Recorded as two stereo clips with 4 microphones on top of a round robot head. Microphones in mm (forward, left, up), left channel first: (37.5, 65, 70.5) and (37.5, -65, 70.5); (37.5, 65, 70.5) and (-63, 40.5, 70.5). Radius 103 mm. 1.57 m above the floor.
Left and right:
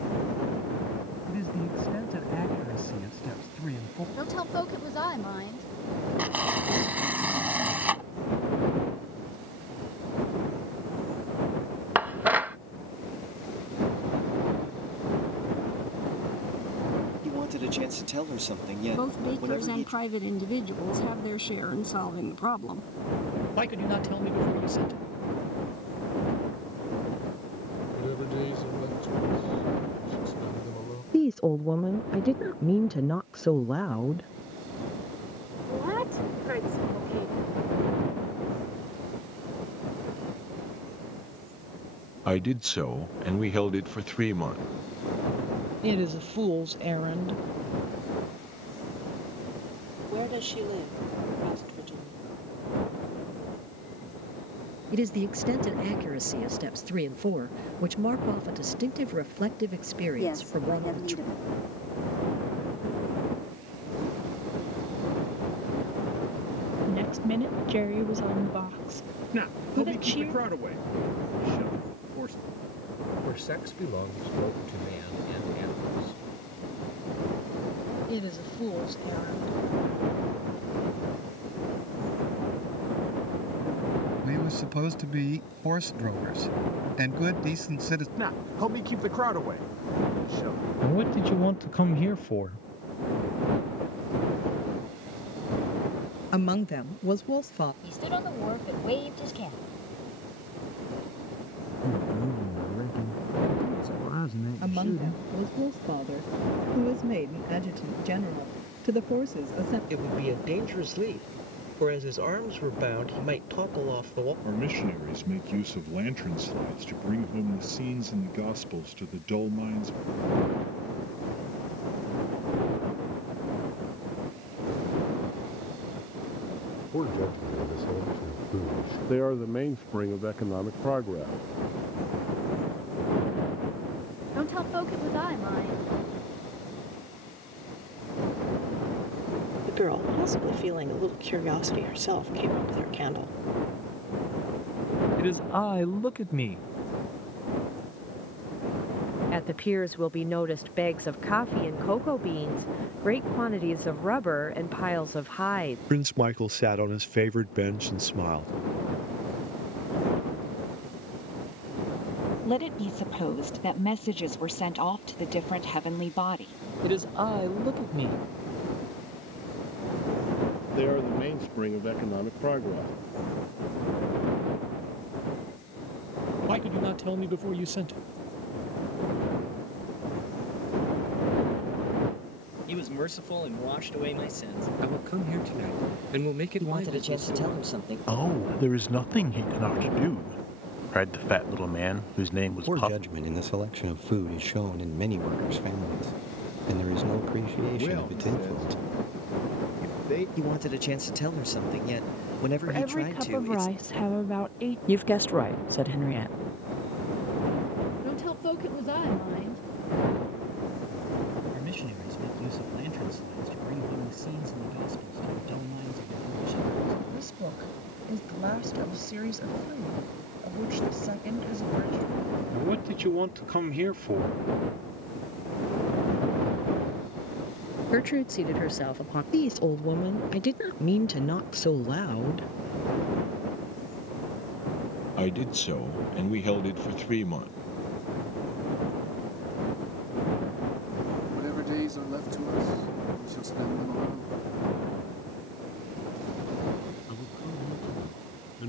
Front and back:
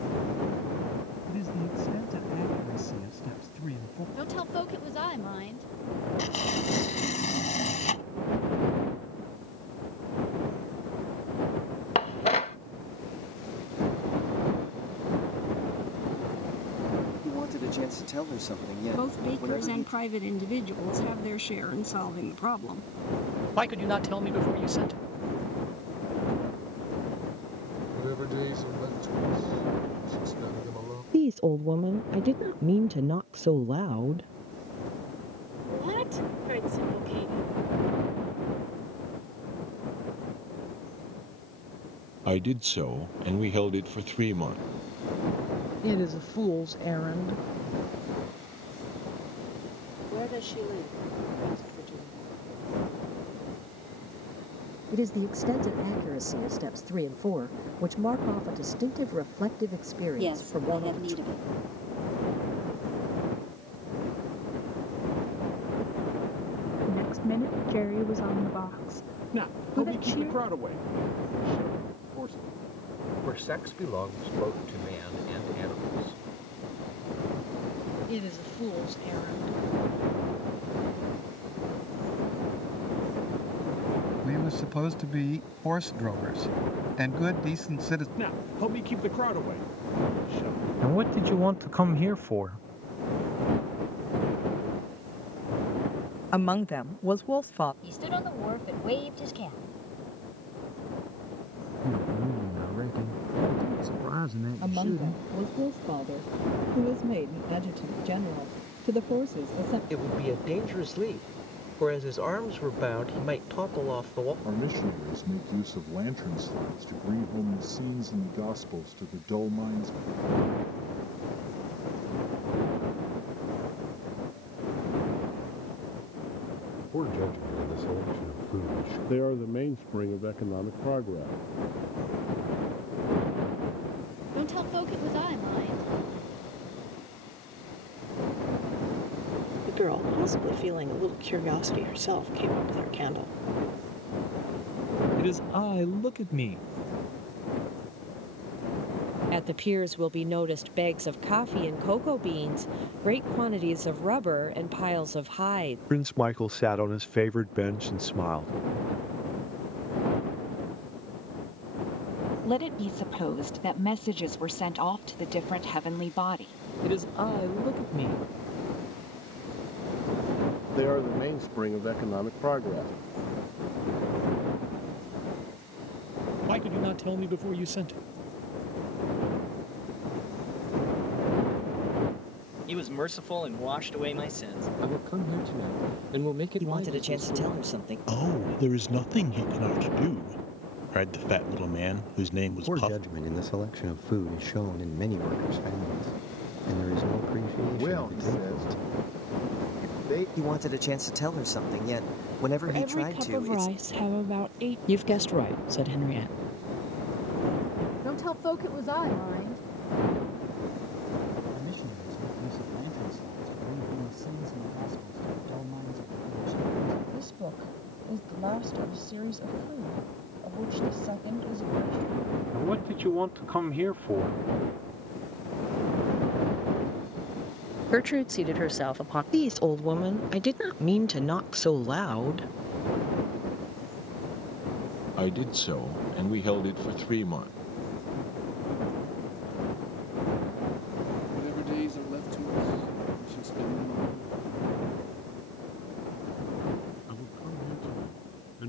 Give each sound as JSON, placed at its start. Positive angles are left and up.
{"t": 1.3, "sound": "a man speaking", "azimuth_deg": 10}
{"t": 4.2, "sound": "a woman speaking", "azimuth_deg": 30}
{"t": 6.2, "sound": "tearing paper", "azimuth_deg": -10}
{"t": 11.9, "sound": "dishes clattering", "azimuth_deg": -15}
{"t": 17.2, "sound": "a man speaking", "azimuth_deg": -55}
{"t": 18.9, "sound": "a woman speaking", "azimuth_deg": 40}
{"t": 23.6, "sound": "a man speaking", "azimuth_deg": 110}
{"t": 28.0, "sound": "a man speaking", "azimuth_deg": 145}
{"t": 31.1, "sound": "a woman speaking", "azimuth_deg": 175}
{"t": 35.7, "sound": "a woman speaking", "azimuth_deg": -165}
{"t": 42.3, "sound": "a man speaking", "azimuth_deg": -175}
{"t": 45.8, "sound": "a woman speaking", "azimuth_deg": -45}
{"t": 50.1, "sound": "a woman speaking", "azimuth_deg": -45}
{"t": 54.9, "sound": "a man speaking", "azimuth_deg": -100}
{"t": 60.2, "sound": "a woman speaking", "azimuth_deg": 160}
{"t": 66.9, "sound": "a woman speaking", "azimuth_deg": -55}
{"t": 69.3, "sound": "a man speaking", "azimuth_deg": -115}
{"t": 73.2, "sound": "a man speaking", "azimuth_deg": 85}
{"t": 78.1, "sound": "a woman speaking", "azimuth_deg": 35}
{"t": 84.2, "sound": "a man speaking", "azimuth_deg": -80}
{"t": 88.2, "sound": "a man speaking", "azimuth_deg": -30}
{"t": 90.8, "sound": "a man speaking", "azimuth_deg": 130}
{"t": 96.3, "sound": "a woman speaking", "azimuth_deg": 85}
{"t": 97.8, "sound": "a woman speaking", "azimuth_deg": 45}
{"t": 101.8, "sound": "a man speaking", "azimuth_deg": 150}
{"t": 104.6, "sound": "a woman speaking", "azimuth_deg": -125}
{"t": 109.9, "sound": "a woman speaking", "azimuth_deg": -75}
{"t": 114.4, "sound": "a man speaking", "azimuth_deg": -105}
{"t": 126.9, "sound": "a man speaking", "azimuth_deg": 40}
{"t": 129.1, "sound": "a man speaking", "azimuth_deg": 5}
{"t": 134.3, "sound": "a woman speaking", "azimuth_deg": -170}
{"t": 139.7, "sound": "a woman speaking", "azimuth_deg": -135}
{"t": 145.2, "sound": "a man speaking", "azimuth_deg": 10}
{"t": 149.3, "sound": "a woman speaking", "azimuth_deg": 170}
{"t": 155.9, "sound": "a man speaking", "azimuth_deg": -70}
{"t": 162.4, "sound": "a woman speaking", "azimuth_deg": 45}
{"t": 166.8, "sound": "a man speaking", "azimuth_deg": -35}
{"t": 170.8, "sound": "a man speaking", "azimuth_deg": 70}
{"t": 176.5, "sound": "a man speaking", "azimuth_deg": -140}
{"t": 182.7, "sound": "a man speaking", "azimuth_deg": 95}
{"t": 184.8, "sound": "a man speaking", "azimuth_deg": -110}
{"t": 186.6, "sound": "a man speaking", "azimuth_deg": -145}
{"t": 188.1, "sound": "a man speaking", "azimuth_deg": 10}
{"t": 192.7, "sound": "a man speaking", "azimuth_deg": -45}
{"t": 197.8, "sound": "a man speaking", "azimuth_deg": 65}
{"t": 200.4, "sound": "a man speaking", "azimuth_deg": 75}
{"t": 202.7, "sound": "a woman speaking", "azimuth_deg": 175}
{"t": 204.9, "sound": "a woman speaking", "azimuth_deg": 15}
{"t": 208.0, "sound": "a woman speaking", "azimuth_deg": 75}
{"t": 211.5, "sound": "a man speaking", "azimuth_deg": -105}
{"t": 217.1, "sound": "a woman speaking", "azimuth_deg": -110}
{"t": 222.5, "sound": "a man speaking", "azimuth_deg": -90}
{"t": 227.9, "sound": "a woman speaking", "azimuth_deg": 100}
{"t": 229.3, "sound": "a woman speaking", "azimuth_deg": 100}
{"t": 235.2, "sound": "a man speaking", "azimuth_deg": 55}
{"t": 241.3, "sound": "a man speaking", "azimuth_deg": -25}
{"t": 247.1, "sound": "a man speaking", "azimuth_deg": 45}